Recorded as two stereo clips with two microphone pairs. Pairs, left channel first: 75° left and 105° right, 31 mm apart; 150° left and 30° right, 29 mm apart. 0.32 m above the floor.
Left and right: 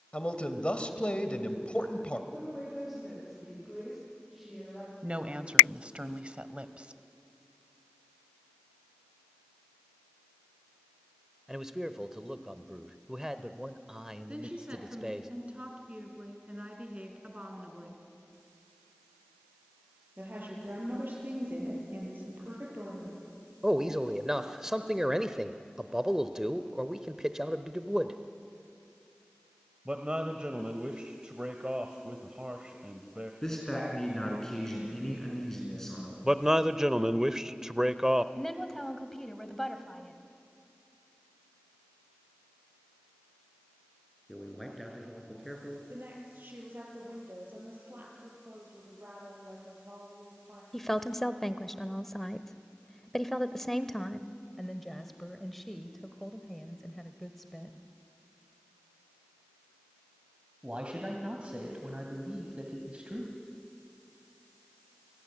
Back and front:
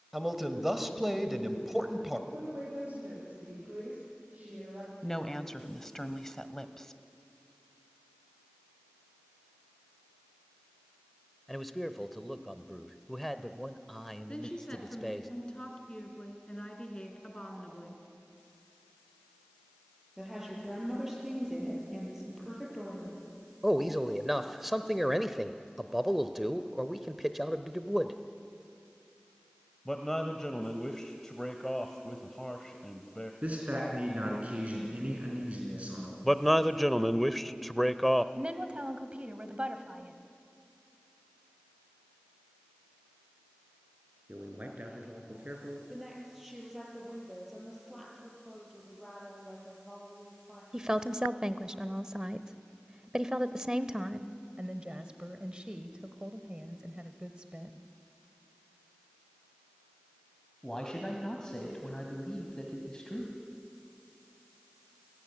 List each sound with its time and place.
0.1 s a man speaking: 50° left, 1.9 m
2.3 s a woman speaking: 15° right, 9 m
5.0 s a woman speaking: 140° right, 1.4 m
11.5 s a man speaking: 130° right, 1.1 m
14.3 s a woman speaking: 150° right, 3.5 m
20.2 s a woman speaking: 105° right, 8.5 m
23.6 s a man speaking: 100° right, 0.8 m
29.9 s a man speaking: 140° right, 1.3 m
33.4 s a man speaking: straight ahead, 4.5 m
36.2 s a man speaking: 125° right, 0.8 m
38.4 s a woman speaking: straight ahead, 1.9 m
44.3 s a man speaking: 10° right, 4.5 m
45.9 s a woman speaking: 110° right, 7 m
50.7 s a woman speaking: straight ahead, 0.9 m
54.6 s a woman speaking: 10° right, 1.2 m
60.6 s a man speaking: 145° right, 2 m